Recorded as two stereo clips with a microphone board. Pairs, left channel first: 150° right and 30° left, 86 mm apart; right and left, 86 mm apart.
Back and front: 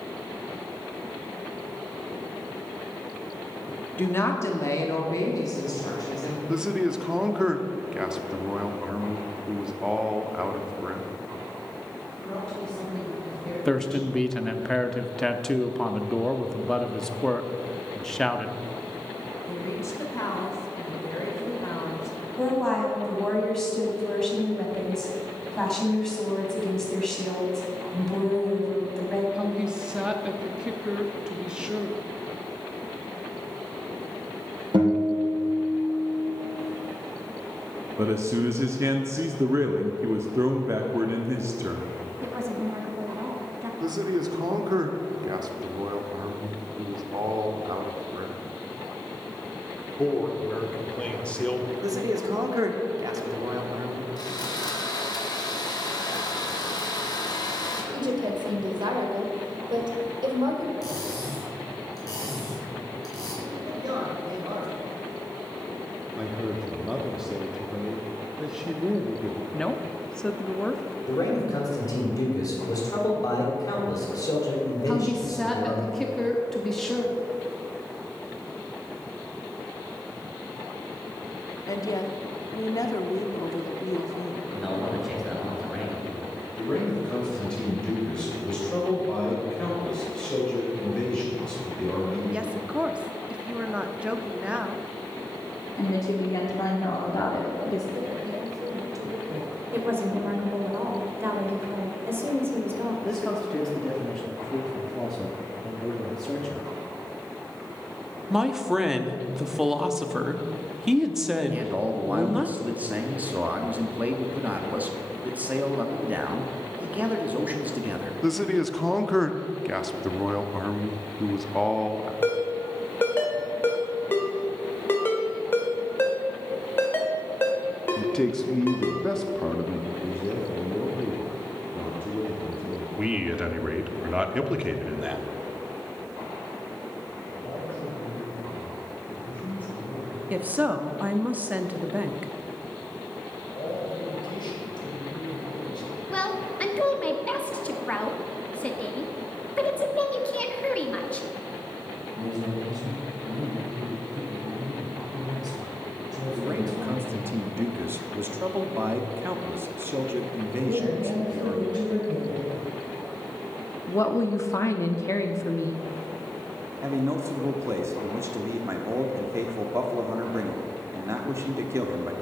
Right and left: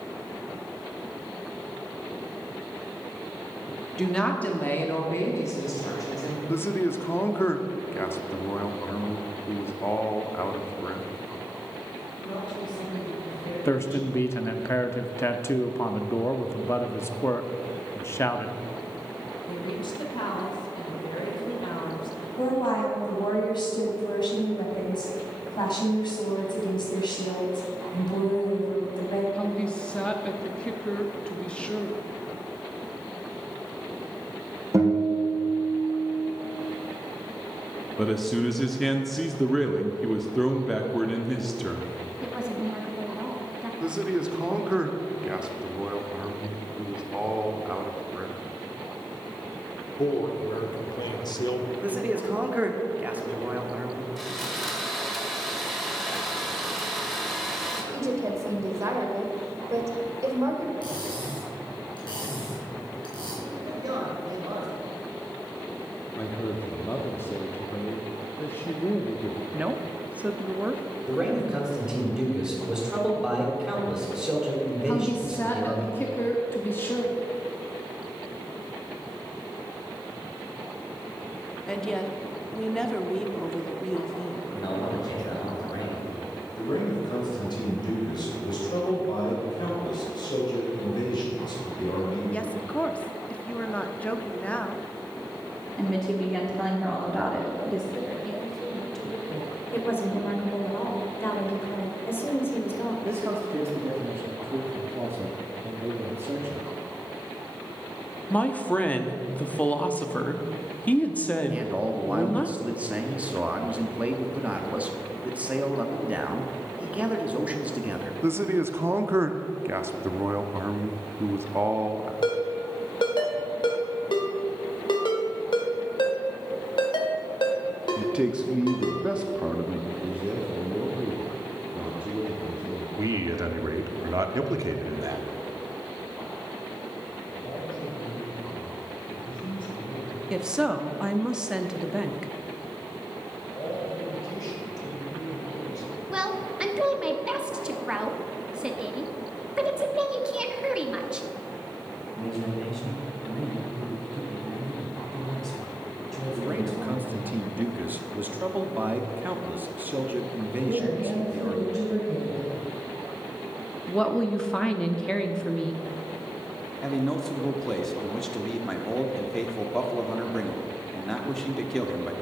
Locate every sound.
4.0 s a woman speaking: 170° right, 1.0 m; by 6.4 s 120° right, 1.9 m
6.5 s a man speaking: 45° right, 0.9 m
12.2 s a woman speaking: 70° right, 3.5 m
13.7 s a man speaking: 70° right, 0.7 m
19.5 s a woman speaking: 100° right, 1.8 m
22.4 s a woman speaking: 65° right, 3.5 m
29.3 s a woman speaking: 30° right, 0.7 m
34.7 s a guitar: 40° left, 4 m
38.0 s a man speaking: 5° right, 0.7 m
42.2 s a woman speaking: 20° left, 1.0 m
43.8 s a man speaking: 15° left, 1.1 m
50.0 s a man speaking: 75° right, 1.2 m
51.8 s a man speaking: 25° left, 1.3 m
54.2 s sawing: straight behind, 1.9 m
57.9 s a woman speaking: 40° left, 2.0 m
60.8 s cutlery clinking: 110° right, 4 m
63.4 s a man speaking: 55° left, 3 m
66.2 s a man speaking: 45° right, 0.7 m
69.5 s a woman speaking: 140° left, 0.7 m
71.1 s a man speaking: 175° left, 2.5 m
74.9 s a woman speaking: 65° right, 1.1 m
81.7 s a woman speaking: 170° right, 0.9 m
84.5 s a man speaking: 55° right, 3.5 m
86.6 s a man speaking: 70° right, 3 m
92.3 s a woman speaking: 30° right, 0.7 m
95.8 s a woman speaking: 170° right, 1.2 m
97.9 s a woman speaking: 5° right, 1.6 m
99.7 s a woman speaking: 30° right, 1.9 m
103.0 s a man speaking: 130° left, 1.1 m
108.3 s a man speaking: 45° right, 0.8 m
111.5 s a man speaking: 50° left, 1.0 m
118.2 s a man speaking: 120° left, 0.6 m
122.2 s a ringtone: 90° right, 1.7 m
128.0 s a man speaking: 140° left, 0.6 m
129.9 s a man speaking: 155° left, 1.2 m
133.0 s a man speaking: 105° left, 0.9 m
137.3 s a man speaking: 80° right, 4 m
140.3 s a woman speaking: 25° left, 0.7 m
143.5 s a man speaking: 135° right, 3 m
146.1 s a woman speaking: 155° left, 0.9 m
152.2 s a man speaking: 5° right, 3.5 m
156.4 s a man speaking: 50° left, 0.9 m
160.7 s a woman speaking: 10° left, 4 m
163.9 s a woman speaking: 165° right, 0.7 m
166.8 s a man speaking: 5° right, 0.9 m